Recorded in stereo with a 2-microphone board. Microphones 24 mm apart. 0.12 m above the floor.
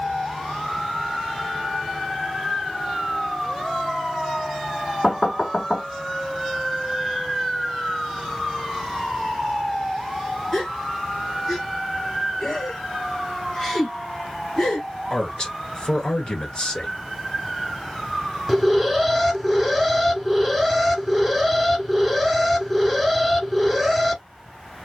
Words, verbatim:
Art for argument's sake.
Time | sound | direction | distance
5.0 | knocking | centre (ahead or behind) | 0.8 m
10.5 | a gasp | 10° left (ahead or behind) | 2 m
15.1 | a man speaking | 35° left (ahead or behind) | 1.4 m
18.5 | an alarm | 5° right (ahead or behind) | 1.8 m